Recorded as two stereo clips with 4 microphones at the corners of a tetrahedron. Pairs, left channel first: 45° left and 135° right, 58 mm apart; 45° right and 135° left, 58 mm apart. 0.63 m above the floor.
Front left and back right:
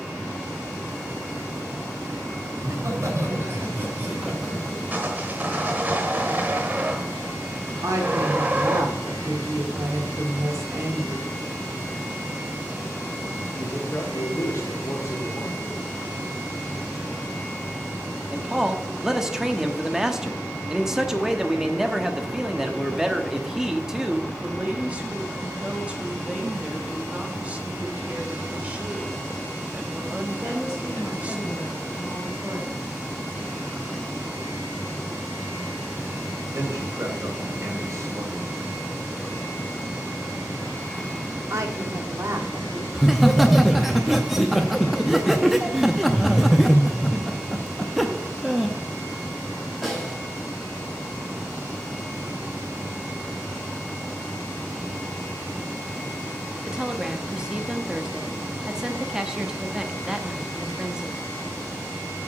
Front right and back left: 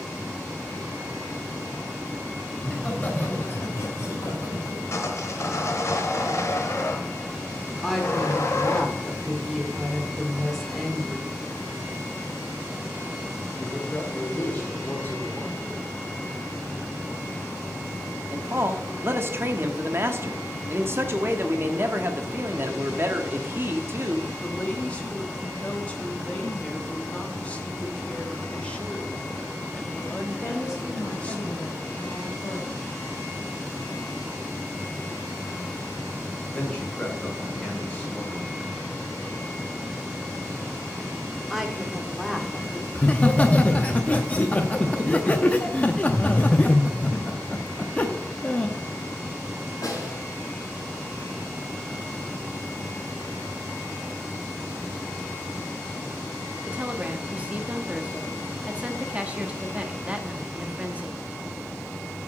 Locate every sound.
2.5 s laughter: 115° right, 3 m; by 4.8 s 50° right, 2.5 m
4.9 s sawing: 75° right, 1.1 m
7.8 s a woman speaking: 130° right, 1.4 m
13.6 s a man speaking: 20° left, 1.9 m
18.3 s a man speaking: 150° left, 1.0 m
24.4 s a woman speaking: 90° right, 1.3 m
30.4 s a woman speaking: 60° right, 2.5 m
36.5 s a man speaking: 105° right, 3 m
41.5 s a woman speaking: 140° right, 1.4 m
42.9 s laughter: 55° right, 0.7 m
49.8 s a snare drum: 50° right, 3.5 m
56.7 s a woman speaking: 165° left, 0.8 m